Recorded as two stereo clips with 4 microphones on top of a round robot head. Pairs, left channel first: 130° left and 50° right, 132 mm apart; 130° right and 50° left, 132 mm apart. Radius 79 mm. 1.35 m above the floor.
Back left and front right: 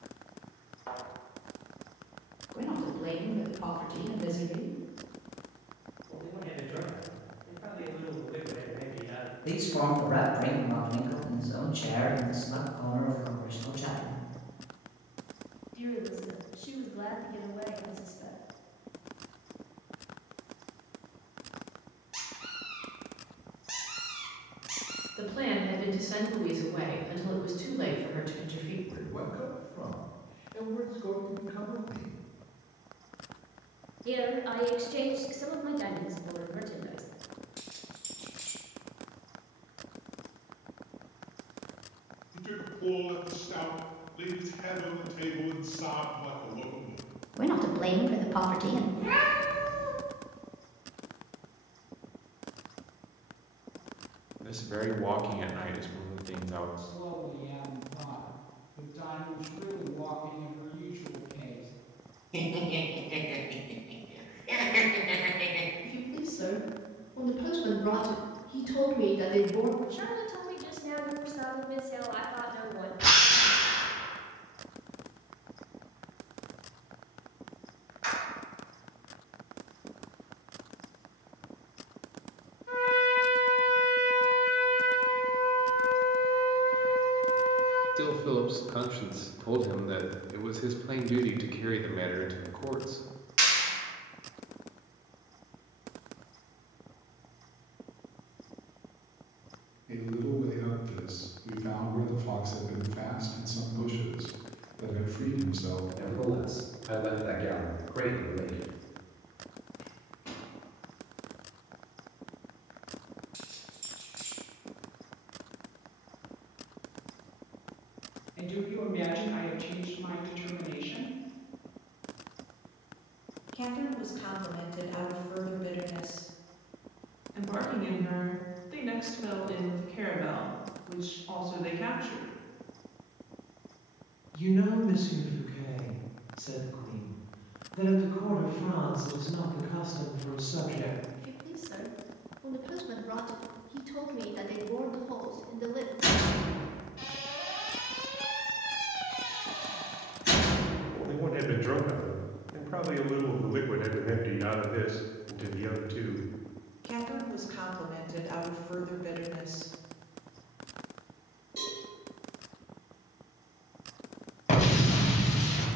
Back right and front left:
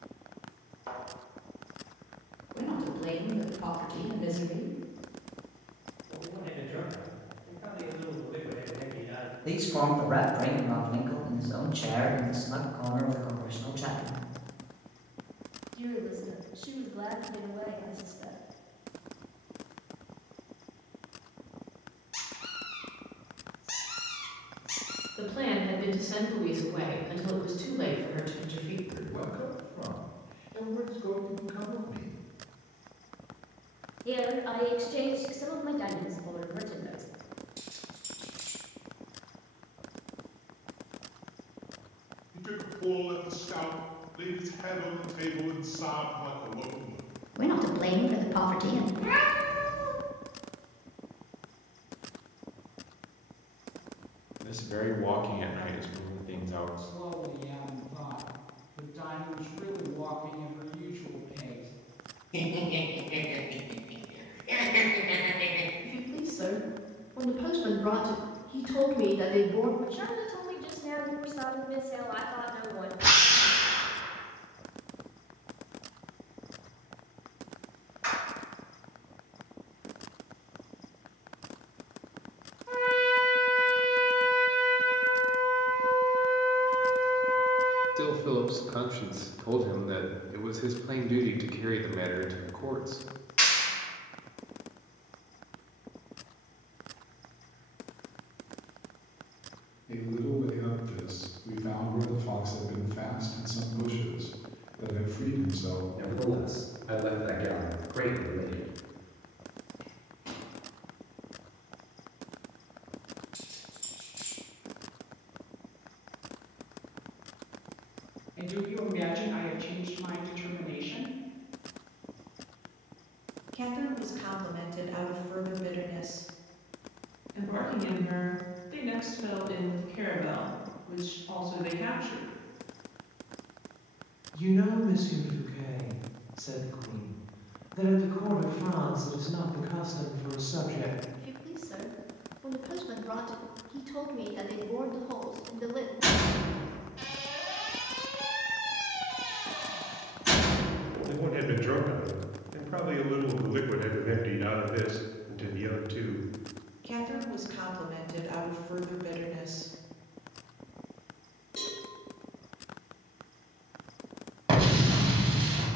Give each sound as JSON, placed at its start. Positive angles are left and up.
{"t": 0.9, "sound": "a thud", "azimuth_deg": 65, "distance_m": 0.7}
{"t": 2.5, "sound": "a woman speaking", "azimuth_deg": -125, "distance_m": 1.5}
{"t": 6.1, "sound": "a man speaking", "azimuth_deg": 5, "distance_m": 0.9}
{"t": 9.4, "sound": "a man speaking", "azimuth_deg": 135, "distance_m": 0.7}
{"t": 15.8, "sound": "a woman speaking", "azimuth_deg": 105, "distance_m": 0.7}
{"t": 22.1, "sound": "a squeak", "azimuth_deg": -140, "distance_m": 0.6}
{"t": 25.2, "sound": "a woman speaking", "azimuth_deg": -50, "distance_m": 1.8}
{"t": 28.9, "sound": "a man speaking", "azimuth_deg": -165, "distance_m": 1.1}
{"t": 34.0, "sound": "a woman speaking", "azimuth_deg": -55, "distance_m": 0.7}
{"t": 37.6, "sound": "keys jangling", "azimuth_deg": 40, "distance_m": 0.8}
{"t": 42.3, "sound": "a man speaking", "azimuth_deg": 165, "distance_m": 0.7}
{"t": 47.4, "sound": "a woman speaking", "azimuth_deg": -145, "distance_m": 0.5}
{"t": 49.0, "sound": "a cat meowing", "azimuth_deg": -65, "distance_m": 1.2}
{"t": 54.4, "sound": "a man speaking", "azimuth_deg": -140, "distance_m": 0.5}
{"t": 56.8, "sound": "a woman speaking", "azimuth_deg": 150, "distance_m": 1.3}
{"t": 62.3, "sound": "laughter", "azimuth_deg": -145, "distance_m": 1.0}
{"t": 65.8, "sound": "a woman speaking", "azimuth_deg": 155, "distance_m": 1.0}
{"t": 69.8, "sound": "a woman speaking", "azimuth_deg": -50, "distance_m": 0.8}
{"t": 73.0, "sound": "a drill", "azimuth_deg": -20, "distance_m": 1.9}
{"t": 78.0, "sound": "a clap", "azimuth_deg": -25, "distance_m": 1.9}
{"t": 82.7, "sound": "a trumpet", "azimuth_deg": 150, "distance_m": 0.7}
{"t": 88.0, "sound": "a man speaking", "azimuth_deg": -5, "distance_m": 0.5}
{"t": 93.4, "sound": "a clap", "azimuth_deg": -50, "distance_m": 0.8}
{"t": 99.9, "sound": "a man speaking", "azimuth_deg": -65, "distance_m": 1.1}
{"t": 105.9, "sound": "a man speaking", "azimuth_deg": 5, "distance_m": 1.1}
{"t": 109.8, "sound": "a microwave", "azimuth_deg": -160, "distance_m": 1.2}
{"t": 113.3, "sound": "keys jangling", "azimuth_deg": -70, "distance_m": 1.7}
{"t": 118.4, "sound": "a woman speaking", "azimuth_deg": 165, "distance_m": 0.9}
{"t": 123.5, "sound": "a woman speaking", "azimuth_deg": 80, "distance_m": 0.6}
{"t": 127.3, "sound": "a woman speaking", "azimuth_deg": -135, "distance_m": 1.2}
{"t": 134.3, "sound": "a woman speaking", "azimuth_deg": 165, "distance_m": 0.9}
{"t": 141.2, "sound": "a woman speaking", "azimuth_deg": -35, "distance_m": 0.6}
{"t": 146.0, "sound": "a door slam", "azimuth_deg": 140, "distance_m": 1.0}
{"t": 150.9, "sound": "a man speaking", "azimuth_deg": 20, "distance_m": 0.5}
{"t": 156.8, "sound": "a woman speaking", "azimuth_deg": 20, "distance_m": 0.8}
{"t": 161.6, "sound": "a cowbell", "azimuth_deg": -45, "distance_m": 1.9}
{"t": 164.5, "sound": "an explosion", "azimuth_deg": 100, "distance_m": 0.6}